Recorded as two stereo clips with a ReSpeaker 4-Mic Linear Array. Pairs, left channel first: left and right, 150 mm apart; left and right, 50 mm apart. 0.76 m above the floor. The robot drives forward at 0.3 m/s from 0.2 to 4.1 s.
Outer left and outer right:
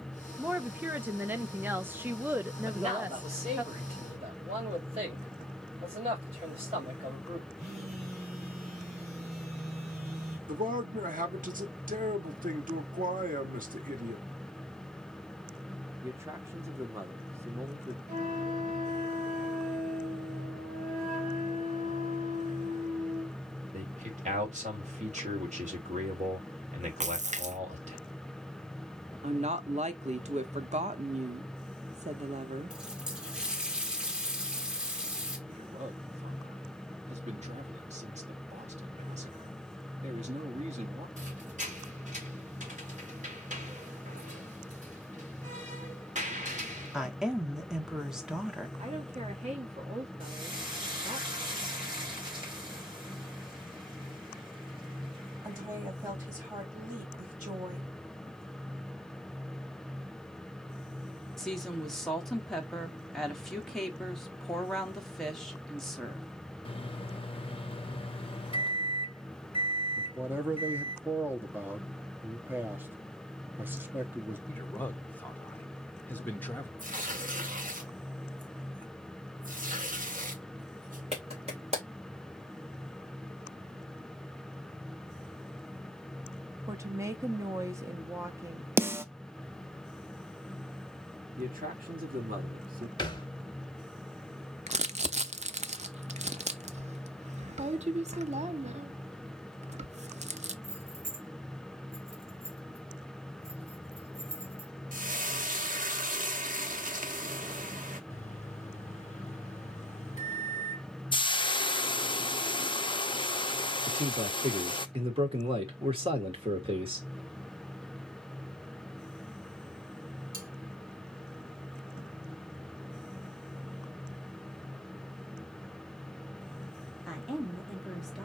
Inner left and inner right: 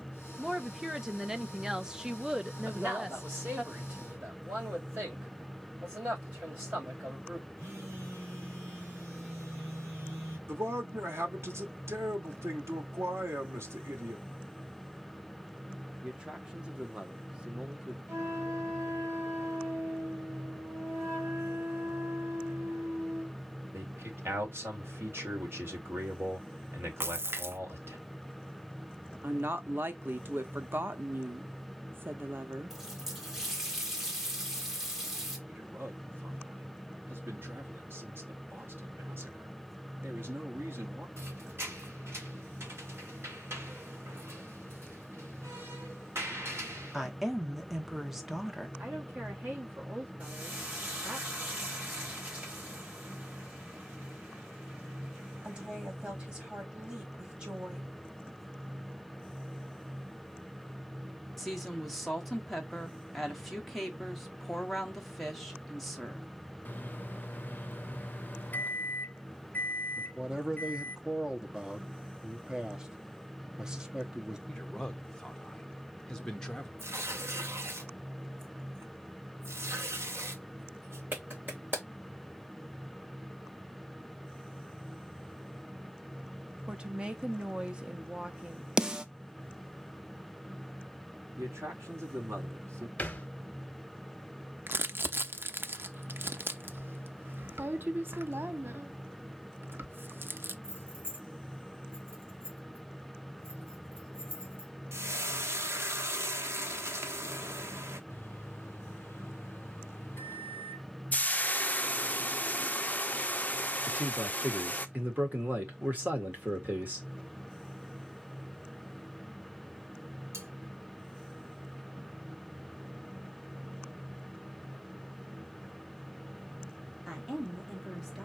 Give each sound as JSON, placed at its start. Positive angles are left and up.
{"t": 0.4, "sound": "a woman speaking", "side_deg": -10, "distance_m": 0.7}
{"t": 2.6, "sound": "a man speaking", "side_deg": -45, "distance_m": 3.5}
{"t": 7.6, "sound": "a phone buzzing", "side_deg": -45, "distance_m": 3.0}
{"t": 10.5, "sound": "a man speaking", "side_deg": -65, "distance_m": 1.2}
{"t": 16.0, "sound": "a man speaking", "side_deg": -15, "distance_m": 0.9}
{"t": 18.1, "sound": "a flute", "side_deg": -60, "distance_m": 1.9}
{"t": 23.7, "sound": "a man speaking", "side_deg": -50, "distance_m": 2.0}
{"t": 27.0, "sound": "a splash", "side_deg": -50, "distance_m": 0.6}
{"t": 29.2, "sound": "a woman speaking", "side_deg": -50, "distance_m": 0.8}
{"t": 32.7, "sound": "a running tap", "side_deg": -5, "distance_m": 1.5}
{"t": 35.5, "sound": "a man speaking", "side_deg": -50, "distance_m": 1.5}
{"t": 41.2, "sound": "a squeak", "side_deg": -55, "distance_m": 2.0}
{"t": 46.9, "sound": "a woman speaking", "side_deg": -5, "distance_m": 1.2}
{"t": 48.8, "sound": "a woman speaking", "side_deg": -50, "distance_m": 1.4}
{"t": 50.2, "sound": "frying", "side_deg": -30, "distance_m": 2.5}
{"t": 55.4, "sound": "a woman speaking", "side_deg": -25, "distance_m": 3.0}
{"t": 61.4, "sound": "a woman speaking", "side_deg": 5, "distance_m": 1.3}
{"t": 66.7, "sound": "a microwave", "side_deg": 35, "distance_m": 0.6}
{"t": 70.0, "sound": "a man speaking", "side_deg": -15, "distance_m": 1.0}
{"t": 74.5, "sound": "a man speaking", "side_deg": 10, "distance_m": 0.8}
{"t": 76.8, "sound": "tearing paper", "side_deg": -60, "distance_m": 1.2}
{"t": 81.1, "sound": "a clap", "side_deg": -45, "distance_m": 3.0}
{"t": 86.7, "sound": "a woman speaking", "side_deg": -20, "distance_m": 0.8}
{"t": 88.8, "sound": "a snare drum", "side_deg": -15, "distance_m": 0.6}
{"t": 91.4, "sound": "a man speaking", "side_deg": -70, "distance_m": 1.9}
{"t": 93.0, "sound": "a thud", "side_deg": 30, "distance_m": 0.9}
{"t": 94.7, "sound": "crumpling", "side_deg": -50, "distance_m": 0.5}
{"t": 100.6, "sound": "keys jangling", "side_deg": -45, "distance_m": 2.5}
{"t": 104.9, "sound": "frying", "side_deg": -65, "distance_m": 0.8}
{"t": 108.1, "sound": "a microwave", "side_deg": 50, "distance_m": 1.6}
{"t": 111.1, "sound": "frying", "side_deg": 35, "distance_m": 0.5}
{"t": 113.9, "sound": "a man speaking", "side_deg": -35, "distance_m": 1.7}
{"t": 120.3, "sound": "cutlery clinking", "side_deg": -70, "distance_m": 1.5}
{"t": 127.1, "sound": "a woman speaking", "side_deg": 0, "distance_m": 1.7}